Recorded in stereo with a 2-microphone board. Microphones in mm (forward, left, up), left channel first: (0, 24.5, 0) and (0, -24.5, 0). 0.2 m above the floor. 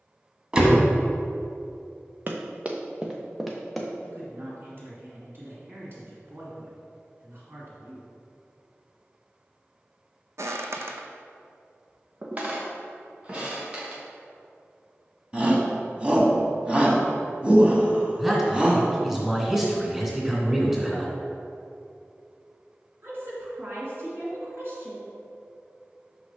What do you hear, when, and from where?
0.5 s a door slam: 20° right (ahead or behind), 1.2 m
2.3 s running footsteps: 45° right (ahead or behind), 1.1 m; by 3.9 s 5° left (ahead or behind), 1.3 m
4.0 s a man speaking: 50° right (ahead or behind), 2.5 m
10.4 s footsteps: 80° right, 0.6 m; by 14.0 s 20° right (ahead or behind), 2.5 m
15.3 s a shout: 25° right (ahead or behind), 1.2 m
18.2 s a man speaking: 10° right (ahead or behind), 2.5 m
23.0 s a woman speaking: 50° right (ahead or behind), 2 m